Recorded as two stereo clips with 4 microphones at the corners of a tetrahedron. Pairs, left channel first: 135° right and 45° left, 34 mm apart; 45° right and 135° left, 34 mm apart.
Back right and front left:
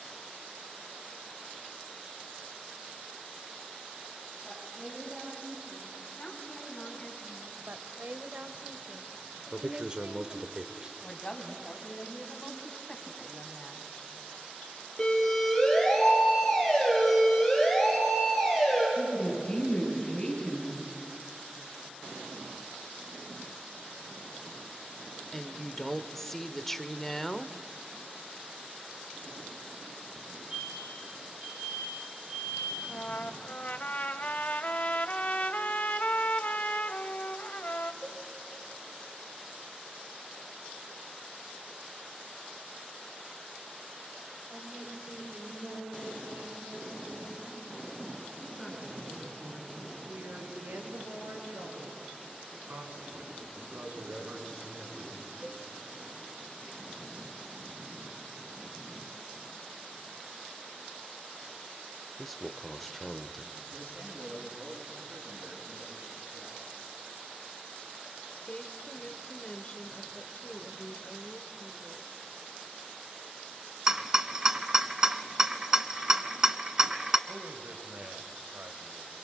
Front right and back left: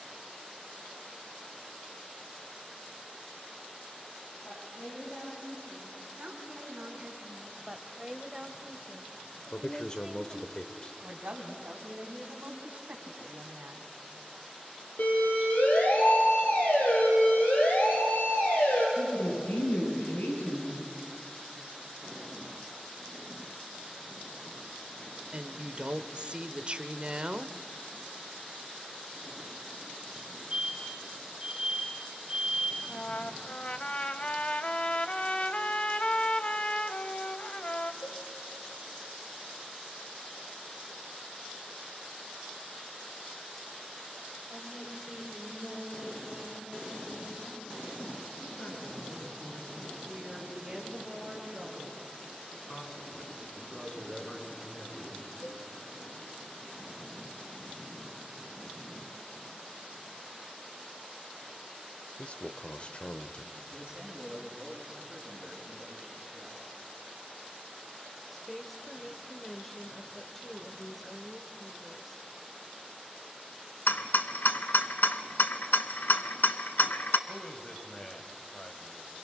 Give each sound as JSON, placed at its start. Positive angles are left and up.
{"t": 4.4, "sound": "a woman speaking", "azimuth_deg": -25, "distance_m": 10.0}
{"t": 6.1, "sound": "a woman speaking", "azimuth_deg": 180, "distance_m": 4.5}
{"t": 7.7, "sound": "a woman speaking", "azimuth_deg": 65, "distance_m": 1.6}
{"t": 9.5, "sound": "a man speaking", "azimuth_deg": 0, "distance_m": 0.9}
{"t": 11.0, "sound": "a woman speaking", "azimuth_deg": 160, "distance_m": 3.0}
{"t": 15.0, "sound": "a siren", "azimuth_deg": -55, "distance_m": 7.5}
{"t": 19.0, "sound": "a woman speaking", "azimuth_deg": -70, "distance_m": 9.5}
{"t": 25.3, "sound": "a woman speaking", "azimuth_deg": 145, "distance_m": 0.9}
{"t": 30.2, "sound": "a fire alarm", "azimuth_deg": 100, "distance_m": 2.5}
{"t": 32.8, "sound": "a trumpet", "azimuth_deg": -95, "distance_m": 0.7}
{"t": 38.0, "sound": "a cowbell", "azimuth_deg": -50, "distance_m": 3.5}
{"t": 44.5, "sound": "a woman speaking", "azimuth_deg": 60, "distance_m": 8.5}
{"t": 48.4, "sound": "a man speaking", "azimuth_deg": -55, "distance_m": 5.5}
{"t": 50.1, "sound": "a woman speaking", "azimuth_deg": 55, "distance_m": 6.0}
{"t": 52.7, "sound": "a man speaking", "azimuth_deg": 20, "distance_m": 4.5}
{"t": 55.4, "sound": "a cowbell", "azimuth_deg": -60, "distance_m": 1.8}
{"t": 62.2, "sound": "a man speaking", "azimuth_deg": -50, "distance_m": 0.9}
{"t": 63.7, "sound": "a man speaking", "azimuth_deg": 70, "distance_m": 5.5}
{"t": 68.3, "sound": "a woman speaking", "azimuth_deg": -125, "distance_m": 1.4}
{"t": 73.9, "sound": "a rattle", "azimuth_deg": -30, "distance_m": 0.9}
{"t": 77.3, "sound": "a man speaking", "azimuth_deg": 15, "distance_m": 1.9}